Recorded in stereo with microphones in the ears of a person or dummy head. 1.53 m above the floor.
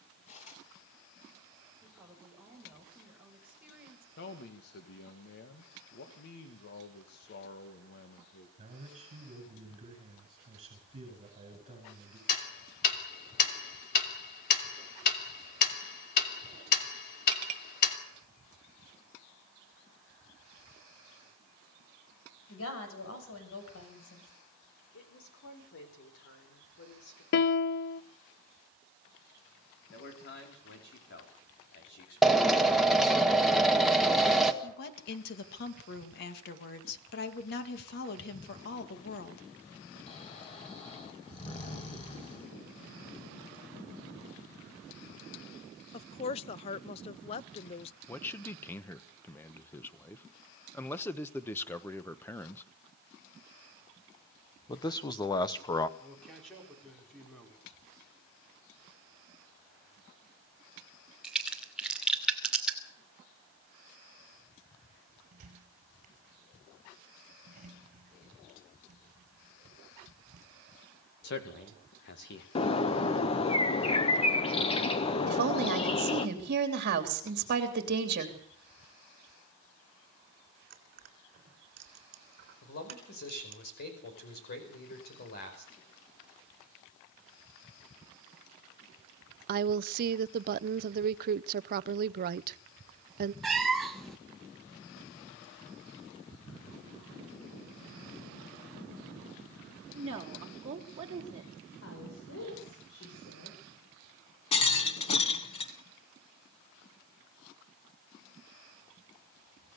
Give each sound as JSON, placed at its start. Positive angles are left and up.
{"t": 0.3, "sound": "cutlery clinking", "side_deg": 40, "distance_m": 7.5}
{"t": 1.8, "sound": "a woman speaking", "side_deg": -5, "distance_m": 7.0}
{"t": 4.2, "sound": "a man speaking", "side_deg": 60, "distance_m": 1.9}
{"t": 8.6, "sound": "a man speaking", "side_deg": -35, "distance_m": 8.5}
{"t": 12.3, "sound": "ticking", "side_deg": 55, "distance_m": 3.0}
{"t": 17.3, "sound": "a clink", "side_deg": -45, "distance_m": 1.0}
{"t": 22.5, "sound": "a woman speaking", "side_deg": 85, "distance_m": 6.5}
{"t": 24.9, "sound": "a woman speaking", "side_deg": 70, "distance_m": 4.5}
{"t": 27.3, "sound": "a piano", "side_deg": 60, "distance_m": 0.6}
{"t": 29.9, "sound": "a man speaking", "side_deg": 60, "distance_m": 4.0}
{"t": 32.2, "sound": "a drill", "side_deg": 0, "distance_m": 1.5}
{"t": 34.6, "sound": "a woman speaking", "side_deg": 60, "distance_m": 2.0}
{"t": 40.1, "sound": "snoring", "side_deg": 35, "distance_m": 2.5}
{"t": 45.9, "sound": "a woman speaking", "side_deg": 35, "distance_m": 0.6}
{"t": 48.1, "sound": "a man speaking", "side_deg": 10, "distance_m": 1.0}
{"t": 54.7, "sound": "a man speaking", "side_deg": 20, "distance_m": 1.1}
{"t": 56.0, "sound": "a man speaking", "side_deg": 5, "distance_m": 5.5}
{"t": 61.2, "sound": "a crack", "side_deg": 0, "distance_m": 2.5}
{"t": 65.3, "sound": "a squeak", "side_deg": -45, "distance_m": 4.0}
{"t": 71.2, "sound": "a man speaking", "side_deg": 60, "distance_m": 2.0}
{"t": 72.5, "sound": "a bird", "side_deg": 30, "distance_m": 1.0}
{"t": 75.3, "sound": "a woman speaking", "side_deg": -50, "distance_m": 3.0}
{"t": 80.7, "sound": "crushing", "side_deg": -50, "distance_m": 4.0}
{"t": 82.6, "sound": "a man speaking", "side_deg": 55, "distance_m": 5.5}
{"t": 89.5, "sound": "a woman speaking", "side_deg": -55, "distance_m": 0.6}
{"t": 93.4, "sound": "a cat meowing", "side_deg": -5, "distance_m": 0.7}
{"t": 99.9, "sound": "a woman speaking", "side_deg": -30, "distance_m": 4.5}
{"t": 101.8, "sound": "a woman speaking", "side_deg": 70, "distance_m": 7.5}
{"t": 104.5, "sound": "a rattle", "side_deg": 30, "distance_m": 2.0}